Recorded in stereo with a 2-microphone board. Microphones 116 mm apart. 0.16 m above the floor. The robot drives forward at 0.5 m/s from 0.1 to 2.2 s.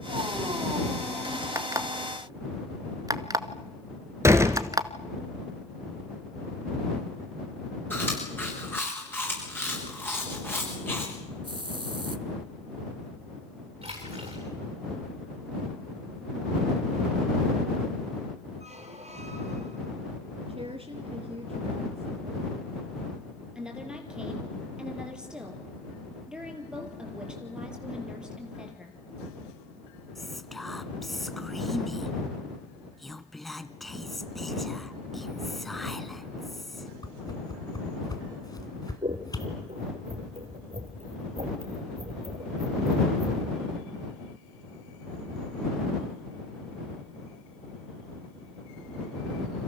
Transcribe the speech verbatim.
Another night came, and another still, during both of which the wise woman nursed and fed her. Stop screaming. Your blood tastes bitter in silence.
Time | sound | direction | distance
1.6 | an alarm clock | 25° right (ahead or behind) | 1.2 m
4.2 | a door slam | 25° right (ahead or behind) | 1.5 m
7.9 | chewing | 15° left (ahead or behind) | 8.5 m
11.4 | a hiss | 45° right (ahead or behind) | 0.9 m
13.8 | a splash | 50° right (ahead or behind) | 8.5 m
18.6 | a squeak | 65° right (ahead or behind) | 3.5 m
20.5 | a woman speaking | 50° right (ahead or behind) | 1.8 m
23.6 | a woman speaking | 5° right (ahead or behind) | 4.5 m
30.1 | whispering | centre (ahead or behind) | 1.4 m
37.0 | a whoosh | 35° left (ahead or behind) | 1.7 m
38.8 | scissors | 65° right (ahead or behind) | 3 m